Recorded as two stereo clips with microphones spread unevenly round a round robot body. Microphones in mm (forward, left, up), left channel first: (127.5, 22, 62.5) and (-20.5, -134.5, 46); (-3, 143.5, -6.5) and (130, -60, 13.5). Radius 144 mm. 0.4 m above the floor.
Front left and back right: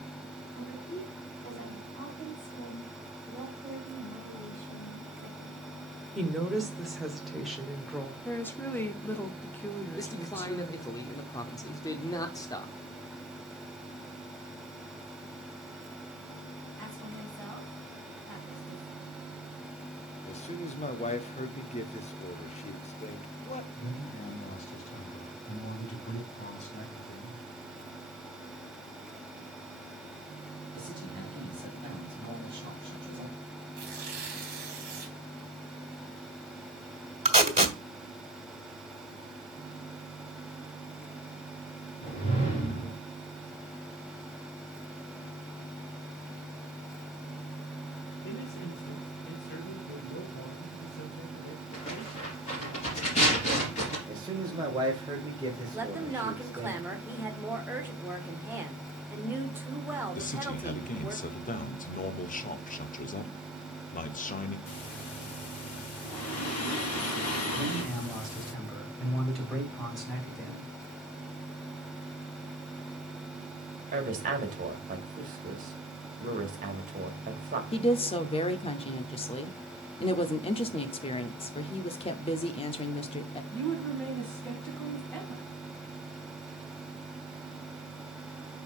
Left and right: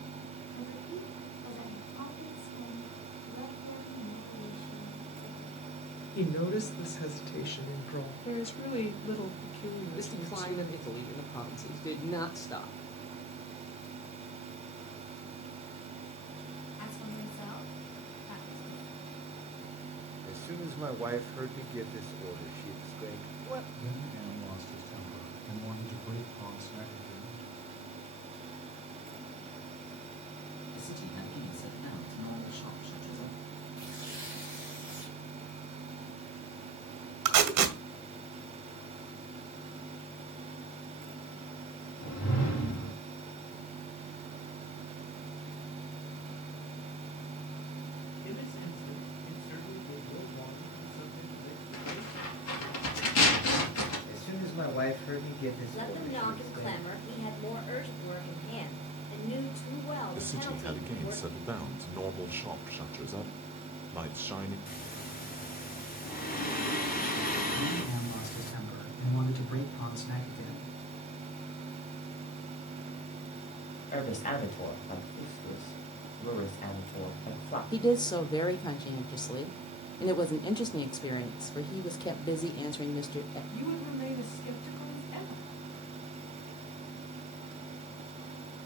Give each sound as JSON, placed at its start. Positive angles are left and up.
{"t": 0.6, "sound": "a woman speaking", "azimuth_deg": 95, "distance_m": 3.0}
{"t": 6.2, "sound": "a woman speaking", "azimuth_deg": 140, "distance_m": 1.2}
{"t": 8.2, "sound": "a woman speaking", "azimuth_deg": 130, "distance_m": 1.0}
{"t": 10.0, "sound": "a man speaking", "azimuth_deg": 105, "distance_m": 0.9}
{"t": 16.8, "sound": "a woman speaking", "azimuth_deg": 130, "distance_m": 3.5}
{"t": 20.2, "sound": "a man speaking", "azimuth_deg": 20, "distance_m": 1.0}
{"t": 23.8, "sound": "a man speaking", "azimuth_deg": 25, "distance_m": 2.0}
{"t": 30.7, "sound": "a man speaking", "azimuth_deg": 160, "distance_m": 3.0}
{"t": 33.8, "sound": "tearing paper", "azimuth_deg": -170, "distance_m": 2.5}
{"t": 37.2, "sound": "tape being pulled", "azimuth_deg": -75, "distance_m": 2.0}
{"t": 42.0, "sound": "a whoosh", "azimuth_deg": 115, "distance_m": 3.5}
{"t": 48.2, "sound": "a man speaking", "azimuth_deg": 90, "distance_m": 2.0}
{"t": 51.7, "sound": "tearing paper", "azimuth_deg": 115, "distance_m": 3.5}
{"t": 54.1, "sound": "a man speaking", "azimuth_deg": 160, "distance_m": 1.3}
{"t": 55.7, "sound": "a woman speaking", "azimuth_deg": 160, "distance_m": 1.3}
{"t": 60.1, "sound": "a man speaking", "azimuth_deg": 25, "distance_m": 0.9}
{"t": 64.7, "sound": "breathing", "azimuth_deg": 70, "distance_m": 2.0}
{"t": 67.5, "sound": "a man speaking", "azimuth_deg": 140, "distance_m": 2.5}
{"t": 73.9, "sound": "a woman speaking", "azimuth_deg": 180, "distance_m": 1.7}
{"t": 77.7, "sound": "a woman speaking", "azimuth_deg": 85, "distance_m": 0.9}
{"t": 83.5, "sound": "a woman speaking", "azimuth_deg": 130, "distance_m": 3.0}